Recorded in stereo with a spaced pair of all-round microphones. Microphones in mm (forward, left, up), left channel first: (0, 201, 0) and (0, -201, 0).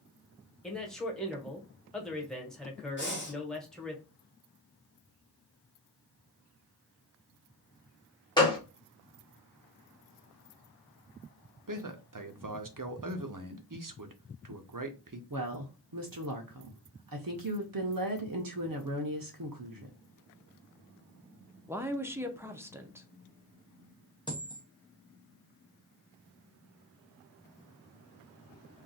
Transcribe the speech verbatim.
In that short interval, other events had occurred, no less terrific. Better, they advised, go overland eastward to a great peak. Well, Mister Larcombe, I think you have been led into an erroneous conclusion. Why was she a Protestant?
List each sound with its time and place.
0.6 s a man speaking: centre (ahead or behind), 1.1 m
3.0 s breathing: 25° left (ahead or behind), 1.1 m
8.4 s a gunshot: 10° left (ahead or behind), 1.2 m
11.7 s a man speaking: 50° right (ahead or behind), 0.7 m
15.3 s a woman speaking: 55° right (ahead or behind), 0.7 m
21.7 s a woman speaking: 5° right (ahead or behind), 0.6 m
24.3 s a dropped coin: 10° left (ahead or behind), 0.9 m